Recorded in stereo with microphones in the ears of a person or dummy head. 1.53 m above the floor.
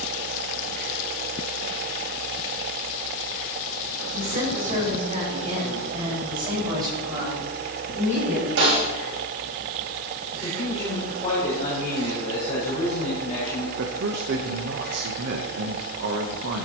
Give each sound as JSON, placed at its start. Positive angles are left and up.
{"t": 4.1, "sound": "a woman speaking", "side_deg": -45, "distance_m": 5.0}
{"t": 8.6, "sound": "a snare drum", "side_deg": -70, "distance_m": 7.5}
{"t": 10.3, "sound": "a man speaking", "side_deg": 40, "distance_m": 6.5}
{"t": 13.8, "sound": "a man speaking", "side_deg": -65, "distance_m": 1.3}